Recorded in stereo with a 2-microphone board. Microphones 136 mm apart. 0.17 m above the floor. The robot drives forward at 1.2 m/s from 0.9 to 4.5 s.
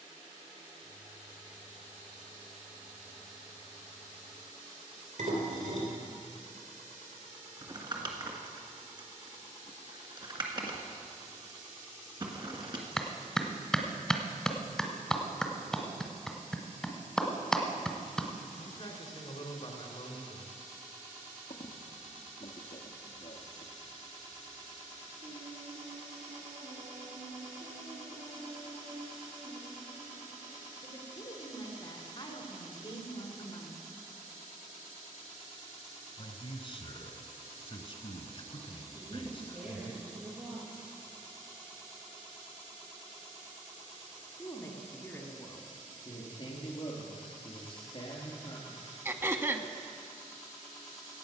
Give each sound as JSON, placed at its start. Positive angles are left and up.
{"t": 5.2, "sound": "dishes clattering", "side_deg": -70, "distance_m": 3.0}
{"t": 7.6, "sound": "crumpling", "side_deg": -35, "distance_m": 1.5}
{"t": 13.0, "sound": "a clap", "side_deg": 5, "distance_m": 1.0}
{"t": 18.6, "sound": "a man speaking", "side_deg": 45, "distance_m": 1.8}
{"t": 21.5, "sound": "a squeak", "side_deg": 60, "distance_m": 1.5}
{"t": 25.2, "sound": "singing", "side_deg": -55, "distance_m": 4.0}
{"t": 30.8, "sound": "a woman speaking", "side_deg": 40, "distance_m": 1.7}
{"t": 36.2, "sound": "a man speaking", "side_deg": 45, "distance_m": 1.4}
{"t": 38.9, "sound": "a woman speaking", "side_deg": -30, "distance_m": 5.5}
{"t": 44.4, "sound": "a woman speaking", "side_deg": 20, "distance_m": 1.2}
{"t": 46.0, "sound": "a man speaking", "side_deg": 40, "distance_m": 3.0}
{"t": 49.0, "sound": "throat clearing", "side_deg": -20, "distance_m": 0.6}